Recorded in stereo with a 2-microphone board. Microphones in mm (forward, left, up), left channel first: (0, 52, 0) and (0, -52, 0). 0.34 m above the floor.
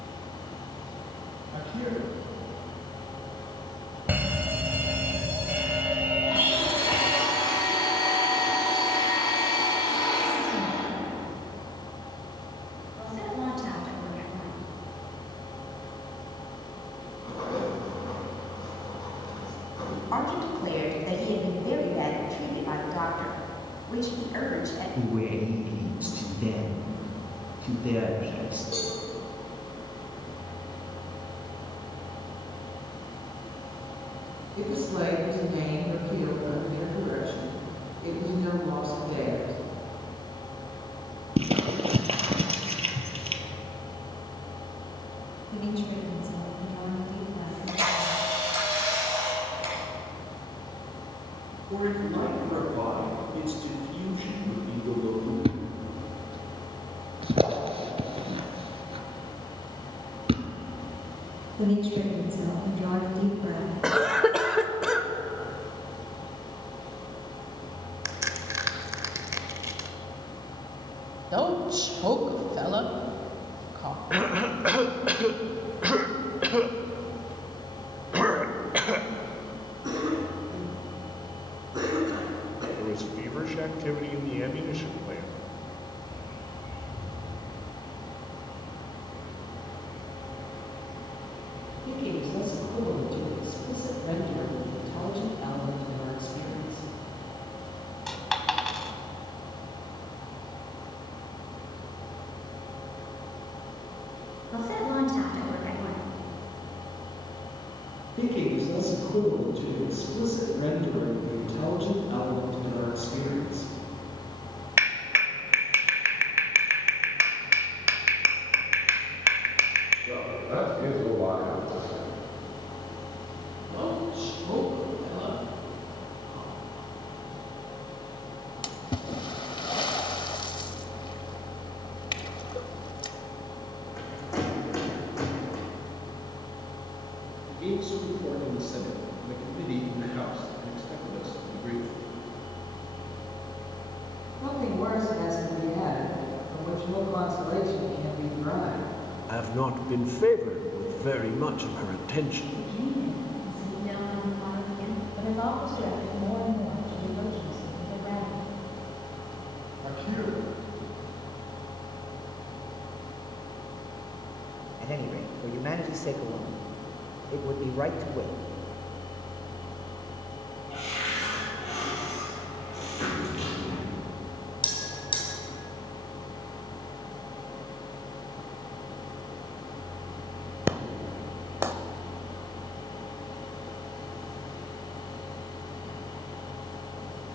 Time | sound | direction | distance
1.5 | a man speaking | 60° right (ahead or behind) | 2 m
4.1 | an alarm | 15° right (ahead or behind) | 1.7 m
6.3 | a blender | 40° left (ahead or behind) | 2 m
13.0 | a woman speaking | 5° right (ahead or behind) | 6 m
17.2 | writing | 40° left (ahead or behind) | 4 m
20.1 | a woman speaking | 30° left (ahead or behind) | 3 m
24.9 | a man speaking | 15° right (ahead or behind) | 3 m
28.7 | a cowbell | 65° left (ahead or behind) | 6 m
34.6 | a woman speaking | 60° right (ahead or behind) | 3 m
41.4 | crumpling | 70° right (ahead or behind) | 1.1 m
45.5 | a woman speaking | 65° left (ahead or behind) | 2.5 m
47.5 | a camera shutter | 60° right (ahead or behind) | 6.5 m
51.7 | a man speaking | 65° right (ahead or behind) | 3.5 m
55.5 | a thud | 65° right (ahead or behind) | 0.9 m
61.6 | a woman speaking | 55° right (ahead or behind) | 4 m
63.8 | a cough | 5° right (ahead or behind) | 0.9 m
68.0 | a crack | 30° right (ahead or behind) | 0.8 m
71.3 | a woman speaking | 40° right (ahead or behind) | 1.4 m
74.1 | a cough | 15° right (ahead or behind) | 0.9 m
79.8 | a cough | 40° right (ahead or behind) | 3 m
82.8 | a man speaking | 5° left (ahead or behind) | 1.3 m
86.0 | a bird | 30° left (ahead or behind) | 3.5 m
91.9 | a man speaking | 50° left (ahead or behind) | 3 m
98.1 | a dropped coin | 5° left (ahead or behind) | 1.1 m
104.5 | a woman speaking | 30° left (ahead or behind) | 4.5 m
108.2 | a man speaking | 70° left (ahead or behind) | 5 m
114.8 | a clap | 25° right (ahead or behind) | 0.7 m
120.1 | a man speaking | 25° right (ahead or behind) | 5.5 m
123.7 | a woman speaking | 70° right (ahead or behind) | 3 m
128.6 | a splash | 45° left (ahead or behind) | 0.6 m
134.0 | a rattle | 30° left (ahead or behind) | 3.5 m
137.5 | a man speaking | 10° right (ahead or behind) | 4.5 m
144.4 | a man speaking | 30° left (ahead or behind) | 3 m
149.3 | a man speaking | 20° left (ahead or behind) | 0.9 m
152.6 | a woman speaking | 15° left (ahead or behind) | 5.5 m
155.2 | a woman speaking | 35° left (ahead or behind) | 1.9 m
159.8 | a man speaking | 55° right (ahead or behind) | 2.5 m
164.8 | a man speaking | 25° left (ahead or behind) | 0.9 m
170.7 | a cupboard door | 85° left | 5 m
174.6 | a bell | 50° left (ahead or behind) | 3 m
180.7 | an explosion | 25° right (ahead or behind) | 0.7 m